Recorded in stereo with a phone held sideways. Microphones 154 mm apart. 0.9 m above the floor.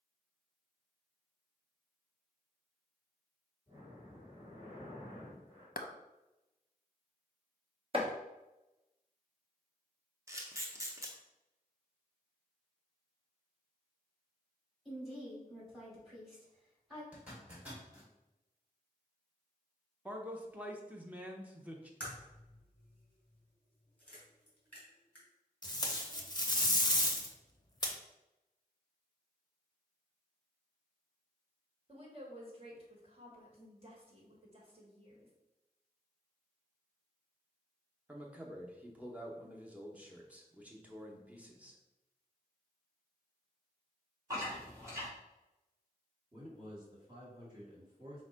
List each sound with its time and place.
3.7 s breathing: 20° right (ahead or behind), 2 m
5.8 s a clap: 70° left (ahead or behind), 0.6 m
7.9 s chopping: 35° right (ahead or behind), 1.2 m
10.3 s a camera shutter: 20° right (ahead or behind), 0.8 m
14.8 s a woman speaking: centre (ahead or behind), 2.5 m
17.1 s a zipper: 10° right (ahead or behind), 2 m
20.1 s a man speaking: 10° right (ahead or behind), 0.7 m
22.0 s a crack: 10° left (ahead or behind), 2 m
25.6 s tape being pulled: 25° left (ahead or behind), 0.7 m
31.9 s a woman speaking: 40° right (ahead or behind), 1.5 m
38.1 s a man speaking: 10° right (ahead or behind), 0.7 m
44.3 s chewing: 20° right (ahead or behind), 2.0 m
46.3 s a man speaking: 30° right (ahead or behind), 2 m